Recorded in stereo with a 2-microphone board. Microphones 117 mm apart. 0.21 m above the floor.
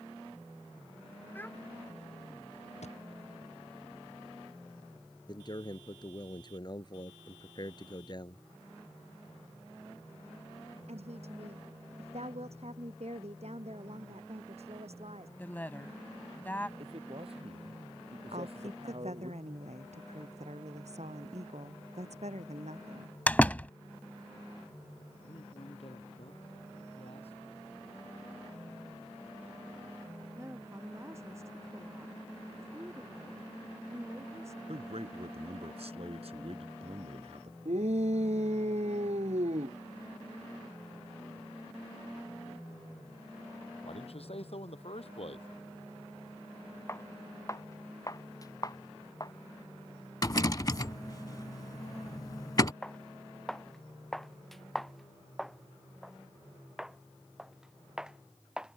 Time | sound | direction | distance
1.3 | a child speaking | 15° left (ahead or behind) | ?
2.8 | a thud | 70° left (ahead or behind) | ?
5.3 | a man speaking | 40° left (ahead or behind) | ?
10.9 | a woman speaking | 65° right (ahead or behind) | ?
15.4 | a woman speaking | 15° left (ahead or behind) | ?
16.8 | a man speaking | 55° right (ahead or behind) | ?
18.3 | a woman speaking | 70° right (ahead or behind) | ?
23.3 | a door slam | 15° left (ahead or behind) | ?
25.2 | a man speaking | 60° left (ahead or behind) | ?
30.4 | a woman speaking | 25° right (ahead or behind) | ?
34.7 | a man speaking | 60° right (ahead or behind) | ?
37.6 | a shout | 70° right (ahead or behind) | ?
43.8 | a man speaking | 60° left (ahead or behind) | ?
46.9 | footsteps | 20° left (ahead or behind) | ?
50.2 | a rattle | 35° left (ahead or behind) | ?
52.8 | footsteps | 5° left (ahead or behind) | ?